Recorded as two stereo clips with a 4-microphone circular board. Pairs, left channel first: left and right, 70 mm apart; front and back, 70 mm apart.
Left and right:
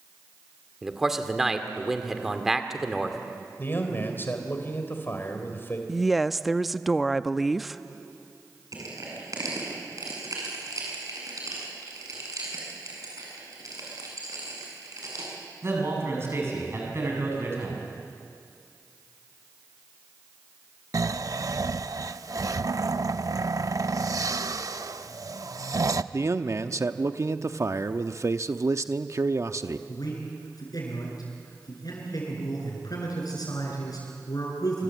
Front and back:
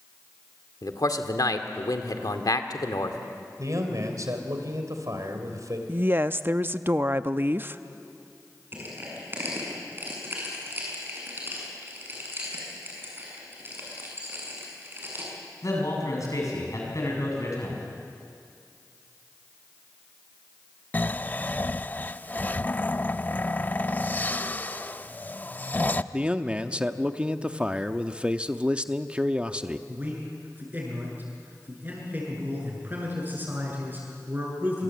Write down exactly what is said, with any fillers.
In the course of the night, the wind had gone back to the north. The young man sat looking at the fire with a face. Yes, there is a door, I believe. Then Walter and Stacy had better go to their tent. The young man sat looking at the fire with a face of listening curiosity. We, the ignorant, the incapable in primitive societies, were ruthless.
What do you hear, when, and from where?
0.8 s a man speaking: 5° right, 1.9 m
3.6 s a man speaking: 145° left, 3.5 m
5.9 s a woman speaking: 175° right, 0.6 m
8.7 s crushing: 125° right, 7.5 m
15.6 s a man speaking: 40° right, 7.5 m
20.9 s snoring: 65° right, 0.6 m
26.1 s a man speaking: 110° right, 0.9 m
29.9 s a man speaking: 115° left, 8.5 m